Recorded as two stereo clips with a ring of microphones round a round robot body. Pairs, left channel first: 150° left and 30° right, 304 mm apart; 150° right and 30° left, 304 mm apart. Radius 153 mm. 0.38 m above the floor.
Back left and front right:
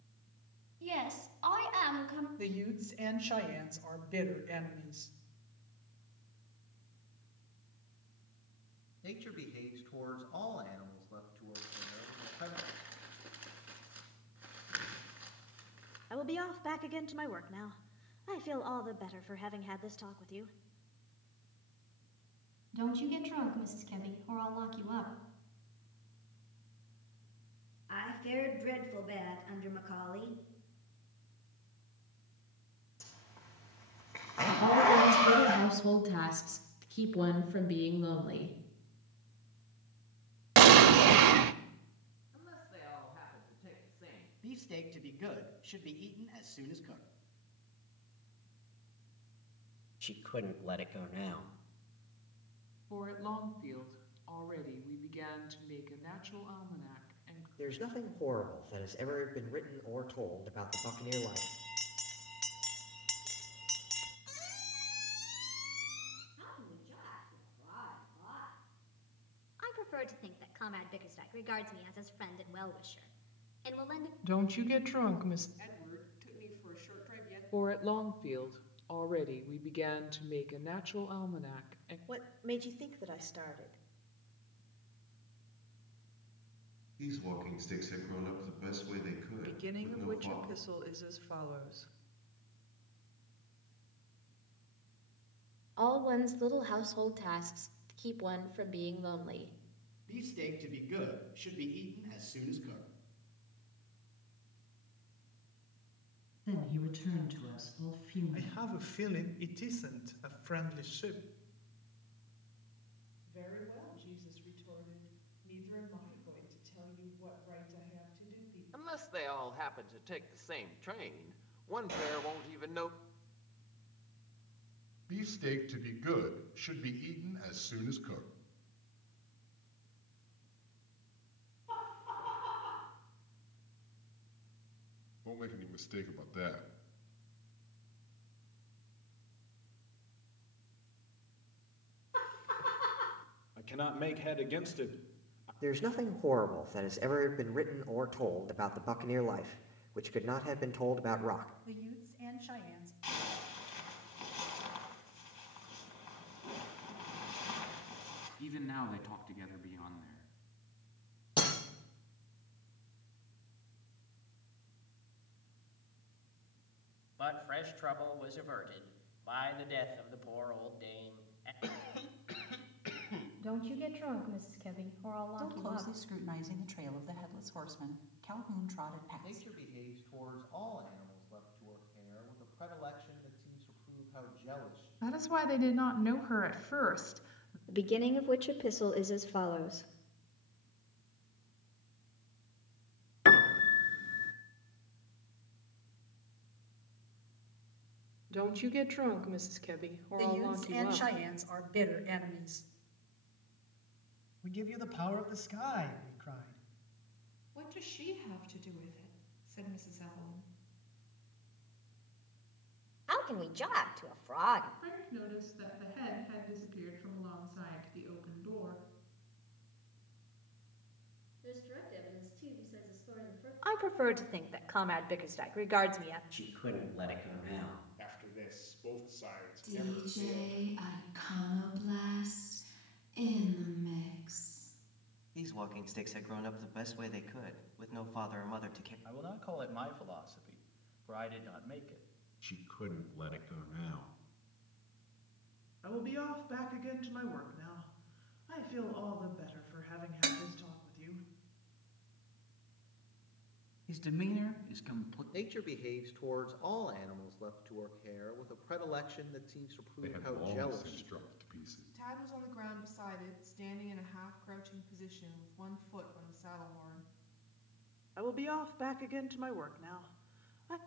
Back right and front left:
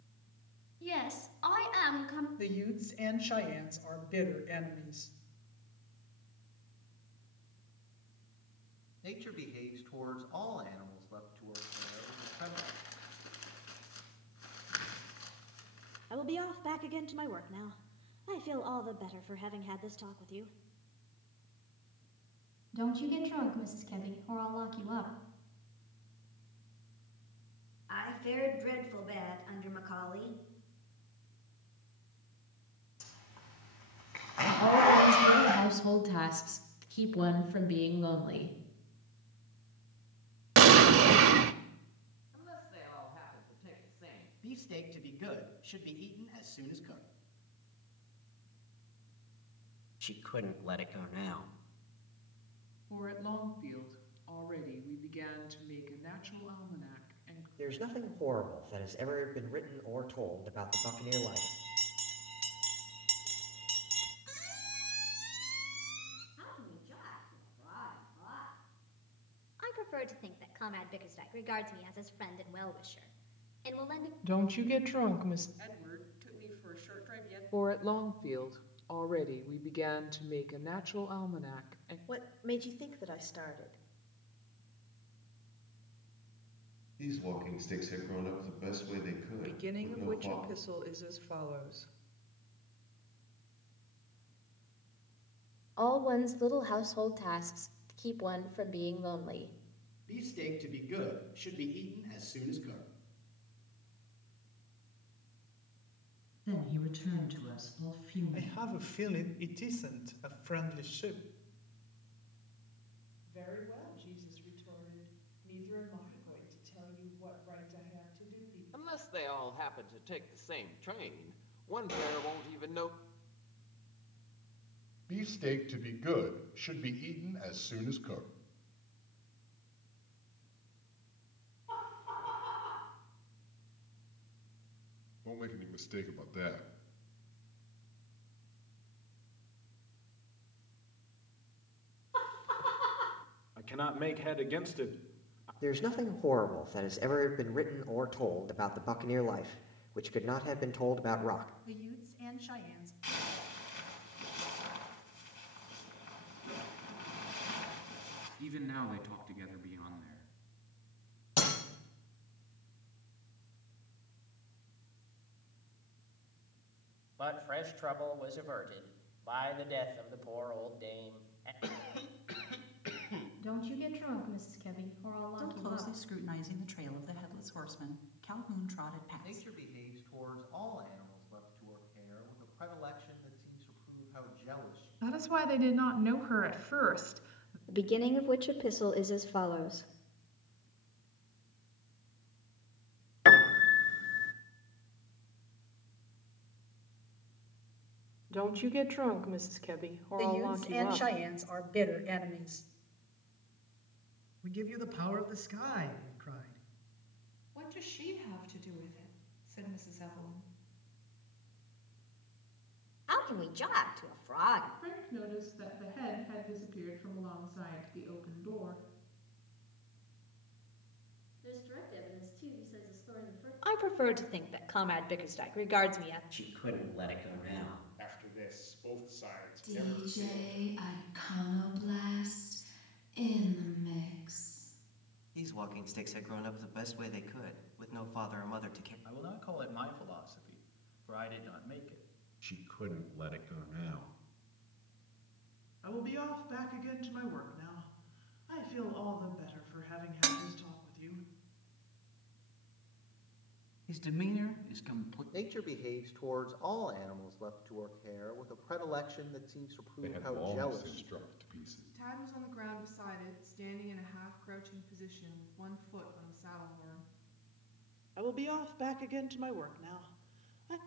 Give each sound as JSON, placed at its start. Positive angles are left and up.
{"t": 0.8, "sound": "a woman speaking", "azimuth_deg": -95, "distance_m": 2.5}
{"t": 2.4, "sound": "a woman speaking", "azimuth_deg": -90, "distance_m": 1.9}
{"t": 9.0, "sound": "a man speaking", "azimuth_deg": -170, "distance_m": 2.0}
{"t": 11.6, "sound": "crumpling", "azimuth_deg": -115, "distance_m": 3.0}
{"t": 16.1, "sound": "a woman speaking", "azimuth_deg": 65, "distance_m": 0.8}
{"t": 22.7, "sound": "a woman speaking", "azimuth_deg": -70, "distance_m": 3.0}
{"t": 27.9, "sound": "a woman speaking", "azimuth_deg": -145, "distance_m": 5.0}
{"t": 33.0, "sound": "a zipper", "azimuth_deg": -130, "distance_m": 4.5}
{"t": 34.6, "sound": "a woman speaking", "azimuth_deg": -155, "distance_m": 4.0}
{"t": 40.6, "sound": "an explosion", "azimuth_deg": -15, "distance_m": 0.6}
{"t": 42.3, "sound": "a woman speaking", "azimuth_deg": -155, "distance_m": 4.0}
{"t": 44.4, "sound": "a man speaking", "azimuth_deg": -120, "distance_m": 2.5}
{"t": 50.0, "sound": "a man speaking", "azimuth_deg": -150, "distance_m": 1.3}
{"t": 52.9, "sound": "a woman speaking", "azimuth_deg": 145, "distance_m": 3.0}
{"t": 57.6, "sound": "a man speaking", "azimuth_deg": 90, "distance_m": 1.4}
{"t": 60.7, "sound": "a bell", "azimuth_deg": 60, "distance_m": 0.7}
{"t": 64.3, "sound": "a squeak", "azimuth_deg": 125, "distance_m": 2.5}
{"t": 66.4, "sound": "a woman speaking", "azimuth_deg": -100, "distance_m": 4.5}
{"t": 69.6, "sound": "a woman speaking", "azimuth_deg": 165, "distance_m": 1.0}
{"t": 74.2, "sound": "a woman speaking", "azimuth_deg": 150, "distance_m": 1.5}
{"t": 75.6, "sound": "a woman speaking", "azimuth_deg": 90, "distance_m": 3.0}
{"t": 77.5, "sound": "a woman speaking", "azimuth_deg": 160, "distance_m": 0.8}
{"t": 82.1, "sound": "a woman speaking", "azimuth_deg": -85, "distance_m": 1.4}
{"t": 87.0, "sound": "a man speaking", "azimuth_deg": -85, "distance_m": 7.0}
{"t": 89.4, "sound": "a woman speaking", "azimuth_deg": -15, "distance_m": 1.1}
{"t": 95.8, "sound": "a woman speaking", "azimuth_deg": -75, "distance_m": 1.2}
{"t": 100.1, "sound": "a man speaking", "azimuth_deg": -95, "distance_m": 4.0}
{"t": 106.5, "sound": "a woman speaking", "azimuth_deg": 165, "distance_m": 5.5}
{"t": 108.3, "sound": "a man speaking", "azimuth_deg": 160, "distance_m": 1.8}
{"t": 113.3, "sound": "a woman speaking", "azimuth_deg": 180, "distance_m": 8.5}
{"t": 118.7, "sound": "a woman speaking", "azimuth_deg": -120, "distance_m": 0.9}
{"t": 121.9, "sound": "a gunshot", "azimuth_deg": -90, "distance_m": 5.0}
{"t": 125.1, "sound": "a man speaking", "azimuth_deg": -65, "distance_m": 2.0}
{"t": 131.7, "sound": "laughter", "azimuth_deg": -120, "distance_m": 10.0}
{"t": 135.2, "sound": "a man speaking", "azimuth_deg": 155, "distance_m": 1.9}
{"t": 142.1, "sound": "laughter", "azimuth_deg": 160, "distance_m": 0.9}
{"t": 143.6, "sound": "a man speaking", "azimuth_deg": 135, "distance_m": 1.5}
{"t": 145.6, "sound": "a man speaking", "azimuth_deg": -95, "distance_m": 0.9}
{"t": 151.7, "sound": "a woman speaking", "azimuth_deg": -110, "distance_m": 2.5}
{"t": 153.0, "sound": "a zipper", "azimuth_deg": 155, "distance_m": 4.5}
{"t": 158.4, "sound": "a man speaking", "azimuth_deg": 90, "distance_m": 2.5}
{"t": 161.4, "sound": "breaking glass", "azimuth_deg": -135, "distance_m": 6.0}
{"t": 167.2, "sound": "a man speaking", "azimuth_deg": 110, "distance_m": 2.0}
{"t": 171.6, "sound": "a cough", "azimuth_deg": 175, "distance_m": 1.9}
{"t": 173.4, "sound": "a woman speaking", "azimuth_deg": -115, "distance_m": 2.0}
{"t": 175.4, "sound": "a woman speaking", "azimuth_deg": -105, "distance_m": 2.5}
{"t": 179.2, "sound": "a man speaking", "azimuth_deg": -140, "distance_m": 2.0}
{"t": 185.0, "sound": "a woman speaking", "azimuth_deg": 75, "distance_m": 1.7}
{"t": 187.7, "sound": "a woman speaking", "azimuth_deg": 170, "distance_m": 0.9}
{"t": 193.2, "sound": "a piano", "azimuth_deg": -170, "distance_m": 1.2}
{"t": 198.3, "sound": "a woman speaking", "azimuth_deg": -50, "distance_m": 1.0}
{"t": 200.2, "sound": "a woman speaking", "azimuth_deg": -65, "distance_m": 1.8}
{"t": 204.4, "sound": "a man speaking", "azimuth_deg": 85, "distance_m": 2.0}
{"t": 207.6, "sound": "a woman speaking", "azimuth_deg": -175, "distance_m": 6.5}
{"t": 213.1, "sound": "a woman speaking", "azimuth_deg": -120, "distance_m": 1.6}
{"t": 214.8, "sound": "a woman speaking", "azimuth_deg": -75, "distance_m": 4.5}
{"t": 221.4, "sound": "a woman speaking", "azimuth_deg": -95, "distance_m": 5.0}
{"t": 223.6, "sound": "a woman speaking", "azimuth_deg": -105, "distance_m": 1.2}
{"t": 226.3, "sound": "a man speaking", "azimuth_deg": -160, "distance_m": 6.5}
{"t": 228.0, "sound": "a man speaking", "azimuth_deg": -145, "distance_m": 6.5}
{"t": 229.6, "sound": "a woman speaking", "azimuth_deg": -110, "distance_m": 4.0}
{"t": 235.3, "sound": "a man speaking", "azimuth_deg": -125, "distance_m": 2.0}
{"t": 239.1, "sound": "a man speaking", "azimuth_deg": -120, "distance_m": 2.0}
{"t": 242.4, "sound": "a man speaking", "azimuth_deg": 80, "distance_m": 2.5}
{"t": 245.8, "sound": "a woman speaking", "azimuth_deg": -125, "distance_m": 5.5}
{"t": 250.2, "sound": "dishes clattering", "azimuth_deg": 15, "distance_m": 0.9}
{"t": 253.9, "sound": "a man speaking", "azimuth_deg": -175, "distance_m": 2.5}
{"t": 255.3, "sound": "a man speaking", "azimuth_deg": 145, "distance_m": 1.0}
{"t": 260.0, "sound": "a man speaking", "azimuth_deg": 145, "distance_m": 1.9}
{"t": 261.9, "sound": "a woman speaking", "azimuth_deg": 160, "distance_m": 2.5}
{"t": 268.2, "sound": "a woman speaking", "azimuth_deg": 45, "distance_m": 0.9}